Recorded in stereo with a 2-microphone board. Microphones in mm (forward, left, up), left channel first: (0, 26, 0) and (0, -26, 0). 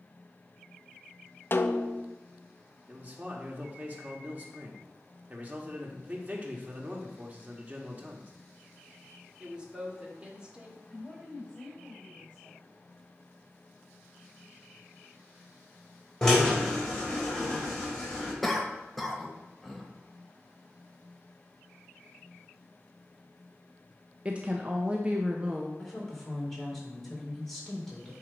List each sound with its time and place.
1.5 s a snare drum: 45° left (ahead or behind), 0.6 m
2.9 s a man speaking: 30° right (ahead or behind), 1.7 m
9.4 s a woman speaking: 25° right (ahead or behind), 1.9 m
10.9 s a woman speaking: 25° left (ahead or behind), 3 m
16.2 s a drill: 10° left (ahead or behind), 3.5 m
18.4 s a cough: centre (ahead or behind), 1.3 m
24.2 s a woman speaking: 25° right (ahead or behind), 0.8 m
25.8 s a woman speaking: 5° left (ahead or behind), 4 m